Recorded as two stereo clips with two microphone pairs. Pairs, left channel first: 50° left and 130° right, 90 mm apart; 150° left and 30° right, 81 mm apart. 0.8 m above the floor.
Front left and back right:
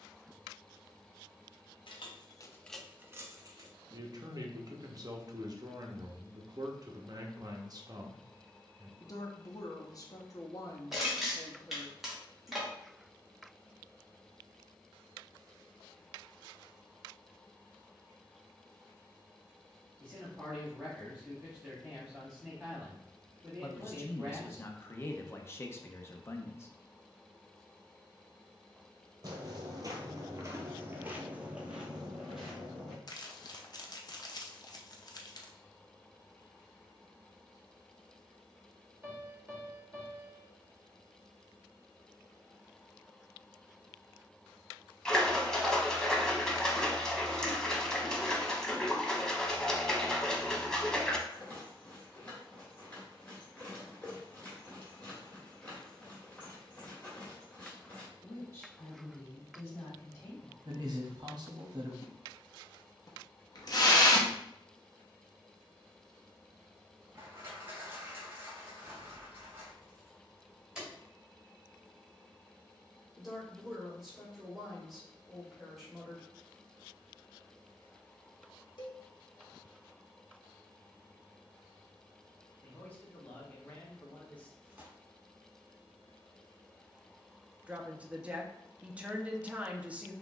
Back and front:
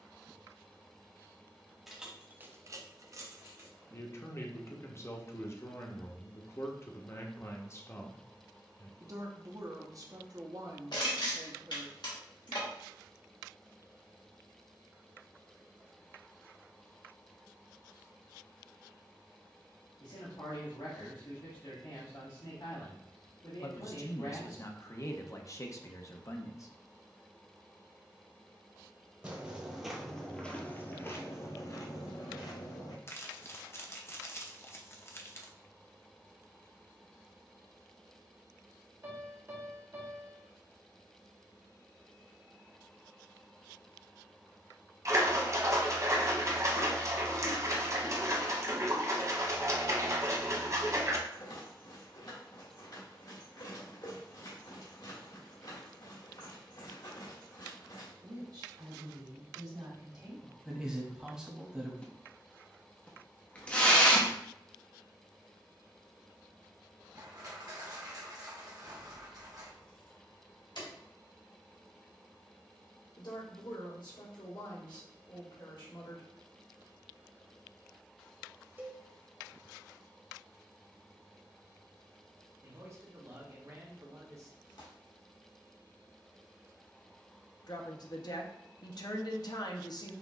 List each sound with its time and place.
1.9 s keys jangling: 55° left, 0.8 m; by 3.7 s 90° right, 1.1 m
3.9 s a man speaking: 160° right, 0.8 m
9.0 s a woman speaking: 5° left, 0.9 m
10.9 s crushing: 145° left, 1.6 m
20.0 s a man speaking: 135° left, 1.6 m
23.6 s a man speaking: 110° left, 0.6 m
29.2 s footsteps: 100° right, 1.2 m; by 33.0 s 135° left, 1.5 m
33.1 s crumpling: 90° left, 0.6 m
39.0 s a piano: 75° right, 1.1 m
45.0 s a splash: 25° right, 0.8 m
51.3 s a rattle: 120° left, 2 m
58.2 s a woman speaking: 10° right, 1.7 m
60.6 s a man speaking: 115° right, 1.2 m
62.0 s a splash: 80° left, 0.8 m
67.2 s crushing: 70° right, 1.4 m
68.8 s keys jangling: 150° left, 2 m
73.2 s a woman speaking: 145° left, 2.0 m
78.8 s a cowbell: 30° left, 0.7 m
82.6 s a man speaking: 15° right, 1.2 m
84.6 s tearing paper: 160° left, 2 m
87.7 s a woman speaking: 160° left, 0.7 m